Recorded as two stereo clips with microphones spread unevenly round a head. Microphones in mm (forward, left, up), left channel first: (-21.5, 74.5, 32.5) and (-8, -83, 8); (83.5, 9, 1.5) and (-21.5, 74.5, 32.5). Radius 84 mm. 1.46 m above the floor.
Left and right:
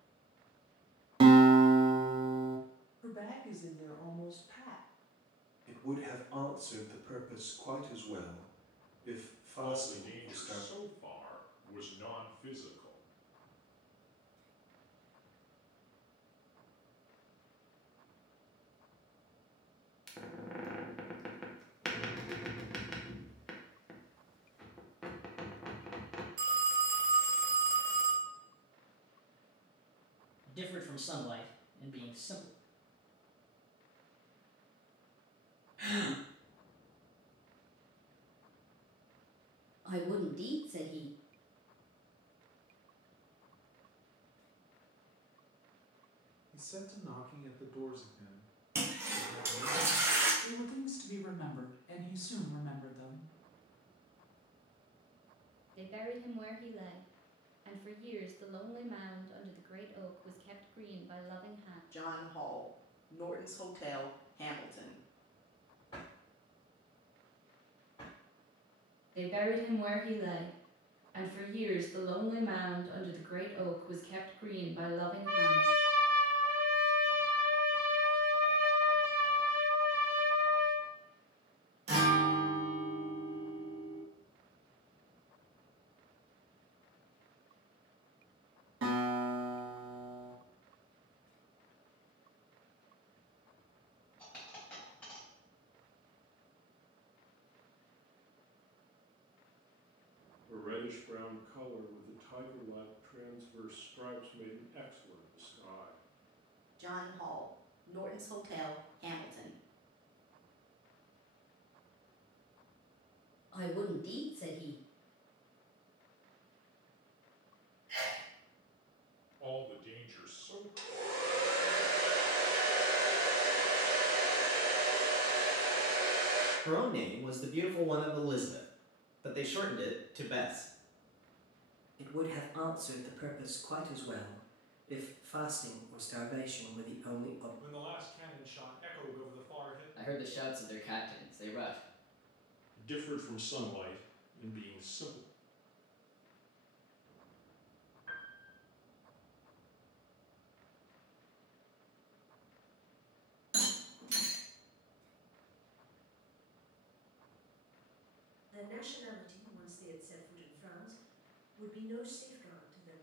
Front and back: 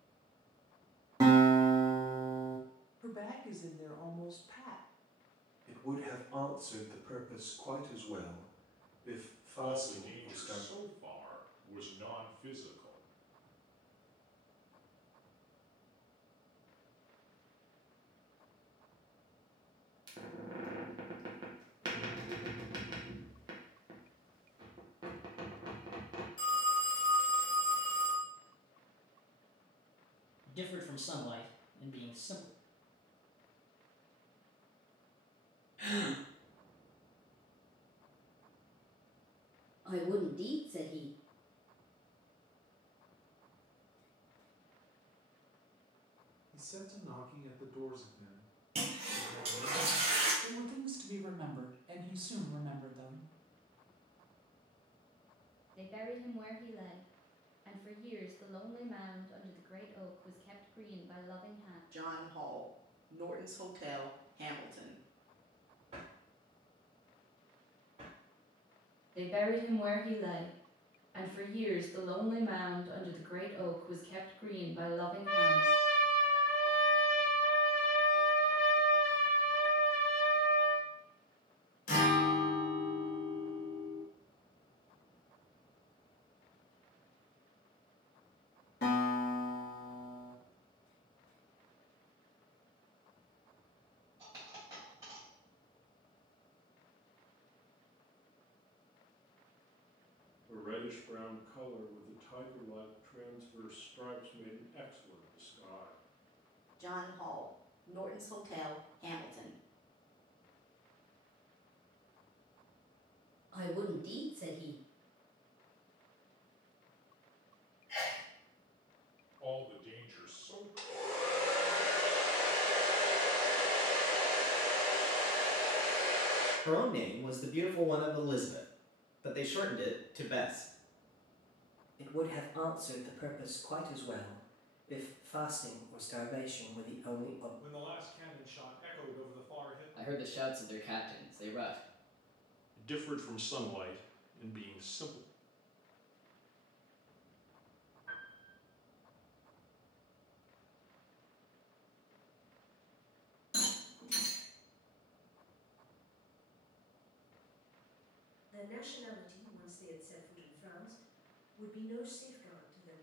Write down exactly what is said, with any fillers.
Her bag is in there almost packed. It would have answered the purpose quite as well if fastening all the danger so far was non-physical. Differed from sunlight in being simple. I would indeed, said he. He set to knocking at the doors again. There were things to be remembered, and he soon remembered them. They buried him where he lay, and for years the lonely mound under the great oak was kept green by loving hands. John Hall, Norton's Hotel, Hamilton. They buried him where he lay, and for years the lonely mound under the great oak was kept green by loving hands. Reddish-brown color with the tiger-like transverse stripes made an excellent disguise. John Hall, Norton's Hotel, Hamilton. I would indeed, said he. All the danger so Her own name was the beautiful one of Elizabeth, but they shortened it to Bess. It would have answered the purpose quite as well if fasting or starvation were the only option. When the last cannon shot echoed over the far hill, I heard the shouts of their captains. They rushed. It differed from sunlight in being simple. Their nationality, once they had set foot in France, would be no safeguard to their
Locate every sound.
1.2 s a guitar: 140° right, 0.6 m
3.0 s a woman speaking: 25° left, 1.0 m
5.7 s a man speaking: 130° right, 1.4 m
9.6 s a man speaking: 125° left, 0.7 m
20.1 s a squeak: 175° left, 0.5 m
26.4 s a phone ringing: 100° right, 0.6 m
30.5 s a man speaking: 5° left, 0.7 m
35.8 s a gasp: 70° right, 1.0 m
39.9 s a woman speaking: 130° right, 0.9 m
46.5 s a man speaking: 160° right, 1.4 m
48.8 s a toilet flushing: 165° right, 0.5 m
50.4 s a woman speaking: 95° left, 1.0 m
55.8 s a woman speaking: 140° right, 0.5 m
61.9 s a woman speaking: 170° left, 1.2 m
65.9 s a drawer: 145° left, 1.8 m
69.2 s a woman speaking: 125° right, 1.9 m
75.2 s a trumpet: 70° right, 1.5 m
81.9 s a guitar: 30° right, 1.0 m
88.8 s a guitar: 65° right, 1.2 m
94.2 s a dropped coin: 160° left, 1.4 m
100.5 s a man speaking: 130° right, 1.3 m
106.8 s a woman speaking: 110° right, 1.4 m
113.5 s a woman speaking: 150° left, 1.4 m
117.9 s a sneeze: 135° right, 1.8 m
119.4 s a man speaking: 130° right, 1.8 m
120.8 s a hair dryer: 110° right, 1.4 m
126.7 s a man speaking: 30° right, 1.0 m
132.0 s a man speaking: 65° right, 1.1 m
137.6 s a man speaking: 145° right, 1.1 m
140.0 s a man speaking: 130° left, 1.1 m
142.8 s a man speaking: 50° left, 1.0 m
148.1 s a piano: 115° right, 0.8 m
153.5 s a rattle: 90° right, 1.3 m
158.5 s a woman speaking: 60° right, 1.6 m